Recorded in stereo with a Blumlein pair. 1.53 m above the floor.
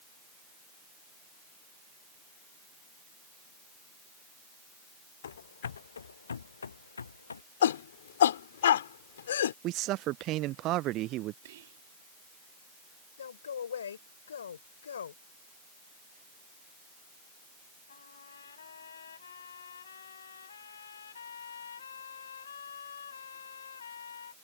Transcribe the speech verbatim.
We suffer pain and poverty, he would be. Now go away. Go, go.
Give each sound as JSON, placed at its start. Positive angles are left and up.
{"t": 5.2, "sound": "running footsteps", "azimuth_deg": 65}
{"t": 7.6, "sound": "a shout", "azimuth_deg": 60}
{"t": 9.6, "sound": "a man speaking", "azimuth_deg": -35}
{"t": 11.4, "sound": "whispering", "azimuth_deg": -55}
{"t": 13.2, "sound": "a man speaking", "azimuth_deg": 70}
{"t": 17.9, "sound": "a trumpet", "azimuth_deg": 70}